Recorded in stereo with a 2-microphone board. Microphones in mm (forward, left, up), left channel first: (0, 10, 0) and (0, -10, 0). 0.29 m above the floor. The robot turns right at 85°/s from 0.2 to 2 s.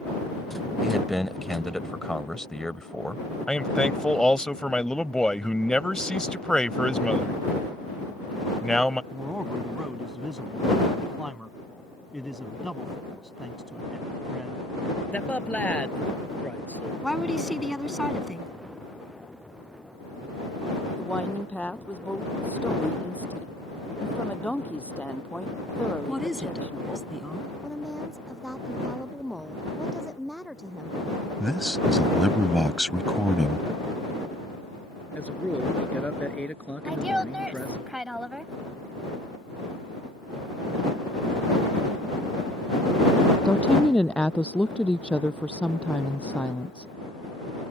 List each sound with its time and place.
0.8 s a man speaking: 35° right; by 3.2 s 65° left
3.5 s a man speaking: 35° left (ahead or behind)
9.1 s a man speaking: 20° right (ahead or behind)
15.1 s a man speaking: 75° left (ahead or behind)
17.0 s a woman speaking: 10° left (ahead or behind)
21.0 s a woman speaking: 75° left (ahead or behind)
26.1 s a woman speaking: 15° right (ahead or behind)
27.6 s a woman speaking: 10° right (ahead or behind)
31.4 s a man speaking: 5° left (ahead or behind)
35.1 s a man speaking: 75° left (ahead or behind)
36.8 s a woman speaking: 40° right (ahead or behind)
43.5 s a woman speaking: 55° left (ahead or behind)